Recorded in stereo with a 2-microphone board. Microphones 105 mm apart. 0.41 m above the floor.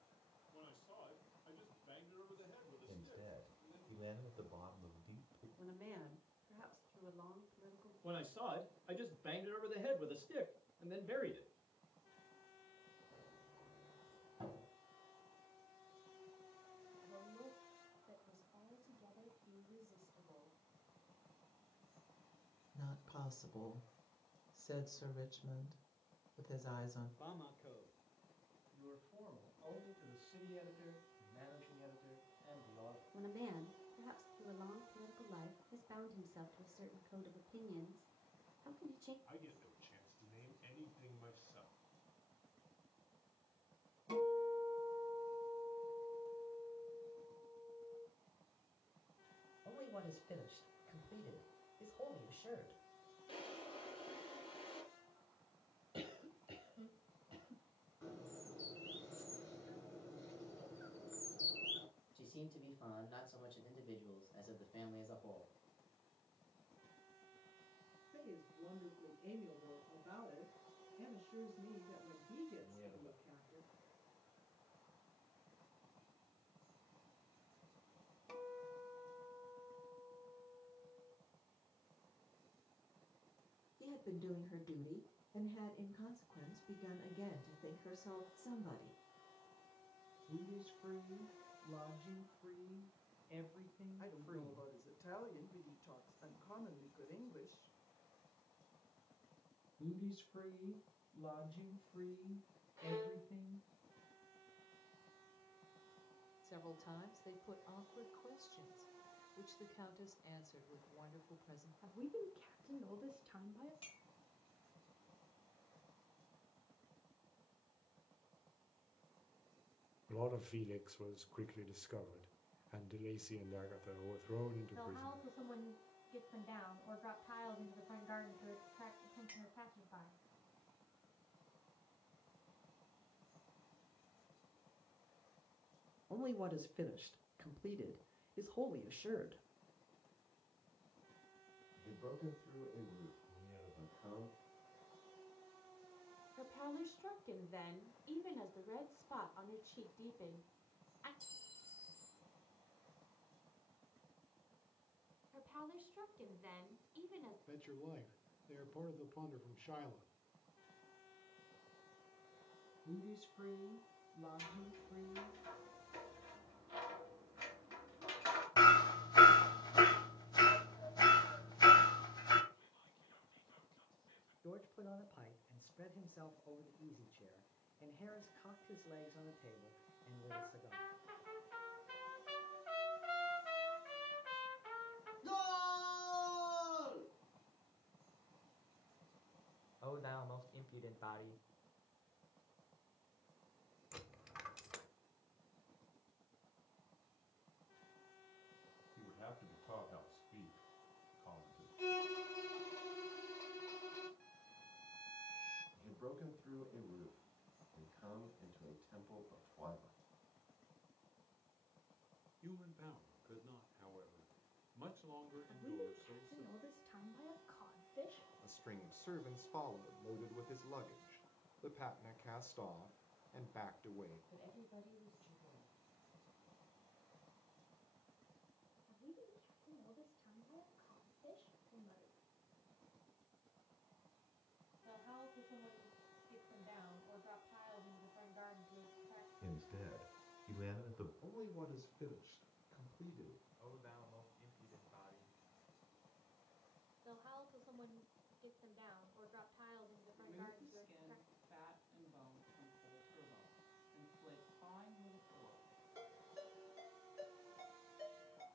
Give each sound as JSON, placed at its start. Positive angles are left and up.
{"t": 0.5, "sound": "a man speaking", "side_deg": 55, "distance_m": 1.9}
{"t": 2.9, "sound": "a man speaking", "side_deg": -50, "distance_m": 1.3}
{"t": 5.6, "sound": "a woman speaking", "side_deg": -20, "distance_m": 1.9}
{"t": 8.0, "sound": "a man speaking", "side_deg": -20, "distance_m": 1.0}
{"t": 13.1, "sound": "a sliding door", "side_deg": -50, "distance_m": 3.0}
{"t": 17.0, "sound": "a woman speaking", "side_deg": -25, "distance_m": 1.7}
{"t": 22.7, "sound": "a woman speaking", "side_deg": 35, "distance_m": 1.2}
{"t": 27.2, "sound": "a man speaking", "side_deg": 20, "distance_m": 0.8}
{"t": 28.7, "sound": "a man speaking", "side_deg": -15, "distance_m": 3.0}
{"t": 33.1, "sound": "a woman speaking", "side_deg": -30, "distance_m": 1.1}
{"t": 39.2, "sound": "a man speaking", "side_deg": 20, "distance_m": 2.0}
{"t": 44.1, "sound": "a guitar", "side_deg": -45, "distance_m": 3.5}
{"t": 49.6, "sound": "a man speaking", "side_deg": 20, "distance_m": 2.5}
{"t": 53.3, "sound": "a drawer", "side_deg": 55, "distance_m": 2.0}
{"t": 55.9, "sound": "a cough", "side_deg": -45, "distance_m": 2.5}
{"t": 58.0, "sound": "a bird", "side_deg": 25, "distance_m": 2.0}
{"t": 62.1, "sound": "a man speaking", "side_deg": 55, "distance_m": 2.5}
{"t": 68.1, "sound": "a woman speaking", "side_deg": -25, "distance_m": 3.5}
{"t": 72.6, "sound": "a man speaking", "side_deg": 10, "distance_m": 1.5}
{"t": 78.3, "sound": "a guitar", "side_deg": 0, "distance_m": 1.1}
{"t": 83.8, "sound": "a woman speaking", "side_deg": 35, "distance_m": 1.2}
{"t": 90.3, "sound": "a woman speaking", "side_deg": -15, "distance_m": 1.3}
{"t": 94.0, "sound": "a woman speaking", "side_deg": 30, "distance_m": 1.1}
{"t": 99.8, "sound": "a woman speaking", "side_deg": 55, "distance_m": 2.5}
{"t": 102.8, "sound": "a violin", "side_deg": -30, "distance_m": 1.1}
{"t": 106.4, "sound": "a woman speaking", "side_deg": 30, "distance_m": 0.9}
{"t": 111.8, "sound": "a woman speaking", "side_deg": -10, "distance_m": 0.8}
{"t": 113.8, "sound": "a clink", "side_deg": 55, "distance_m": 1.8}
{"t": 120.1, "sound": "a man speaking", "side_deg": -5, "distance_m": 0.9}
{"t": 124.8, "sound": "a woman speaking", "side_deg": 30, "distance_m": 2.5}
{"t": 129.3, "sound": "a clink", "side_deg": -15, "distance_m": 0.8}
{"t": 136.1, "sound": "a man speaking", "side_deg": -15, "distance_m": 0.8}
{"t": 141.8, "sound": "a man speaking", "side_deg": 0, "distance_m": 1.9}
{"t": 143.3, "sound": "a man speaking", "side_deg": -20, "distance_m": 1.4}
{"t": 146.4, "sound": "a woman speaking", "side_deg": 25, "distance_m": 1.4}
{"t": 151.2, "sound": "a clink", "side_deg": -55, "distance_m": 2.5}
{"t": 155.3, "sound": "a woman speaking", "side_deg": -15, "distance_m": 1.4}
{"t": 157.5, "sound": "a man speaking", "side_deg": 10, "distance_m": 0.9}
{"t": 162.8, "sound": "a woman speaking", "side_deg": -5, "distance_m": 3.0}
{"t": 164.4, "sound": "scissors", "side_deg": -35, "distance_m": 3.5}
{"t": 168.6, "sound": "hammering", "side_deg": 40, "distance_m": 0.8}
{"t": 172.5, "sound": "whispering", "side_deg": 45, "distance_m": 1.2}
{"t": 174.4, "sound": "a man speaking", "side_deg": 15, "distance_m": 0.8}
{"t": 180.3, "sound": "a trumpet", "side_deg": -10, "distance_m": 2.5}
{"t": 185.2, "sound": "a shout", "side_deg": 45, "distance_m": 2.5}
{"t": 189.8, "sound": "a man speaking", "side_deg": 40, "distance_m": 1.0}
{"t": 193.9, "sound": "a dropped coin", "side_deg": -5, "distance_m": 0.9}
{"t": 199.0, "sound": "a man speaking", "side_deg": 65, "distance_m": 2.5}
{"t": 201.8, "sound": "a violin", "side_deg": 25, "distance_m": 0.8}
{"t": 204.2, "sound": "a violin", "side_deg": 10, "distance_m": 1.6}
{"t": 205.8, "sound": "a man speaking", "side_deg": -15, "distance_m": 2.5}
{"t": 212.4, "sound": "a man speaking", "side_deg": -25, "distance_m": 0.9}
{"t": 215.5, "sound": "a woman speaking", "side_deg": 15, "distance_m": 1.2}
{"t": 218.4, "sound": "a man speaking", "side_deg": 20, "distance_m": 0.8}
{"t": 224.3, "sound": "a woman speaking", "side_deg": 65, "distance_m": 3.0}
{"t": 228.9, "sound": "a woman speaking", "side_deg": 60, "distance_m": 2.0}
{"t": 234.8, "sound": "a woman speaking", "side_deg": -55, "distance_m": 2.5}
{"t": 239.4, "sound": "a man speaking", "side_deg": -10, "distance_m": 1.6}
{"t": 241.2, "sound": "a man speaking", "side_deg": 25, "distance_m": 1.6}
{"t": 243.6, "sound": "a man speaking", "side_deg": 0, "distance_m": 1.4}
{"t": 247.1, "sound": "a woman speaking", "side_deg": -45, "distance_m": 1.0}
{"t": 250.2, "sound": "a woman speaking", "side_deg": -20, "distance_m": 3.5}
{"t": 255.9, "sound": "a ringtone", "side_deg": -30, "distance_m": 3.5}